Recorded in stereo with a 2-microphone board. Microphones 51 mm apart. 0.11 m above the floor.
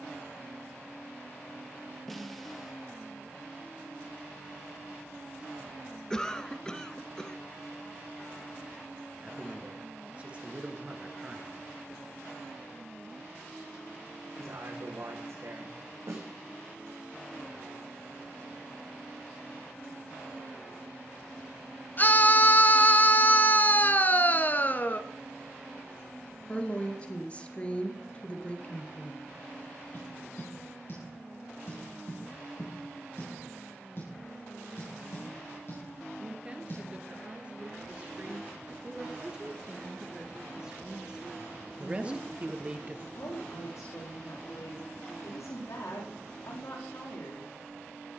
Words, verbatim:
后面的其实we don't have that time. His eyes were wide and staring. Oh! Her loyalty strained to the breaking point. The rest he would leave to float on the storm that way. It isn't bad. I'm not tired.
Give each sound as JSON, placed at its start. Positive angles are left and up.
{"t": 2.1, "sound": "a snare drum", "side_deg": 0, "distance_m": 1.6}
{"t": 6.1, "sound": "a cough", "side_deg": 15, "distance_m": 1.5}
{"t": 9.2, "sound": "a man speaking", "side_deg": -25, "distance_m": 2.0}
{"t": 14.4, "sound": "a man speaking", "side_deg": -75, "distance_m": 7.0}
{"t": 16.1, "sound": "a snare drum", "side_deg": -70, "distance_m": 7.0}
{"t": 22.0, "sound": "a scream", "side_deg": 35, "distance_m": 1.3}
{"t": 26.5, "sound": "a woman speaking", "side_deg": 25, "distance_m": 2.0}
{"t": 29.9, "sound": "tapping", "side_deg": 50, "distance_m": 10.0}
{"t": 36.2, "sound": "a woman speaking", "side_deg": -20, "distance_m": 1.6}
{"t": 38.8, "sound": "a woman speaking", "side_deg": -15, "distance_m": 1.7}
{"t": 41.8, "sound": "a man speaking", "side_deg": -25, "distance_m": 1.8}
{"t": 43.1, "sound": "a woman speaking", "side_deg": 80, "distance_m": 7.5}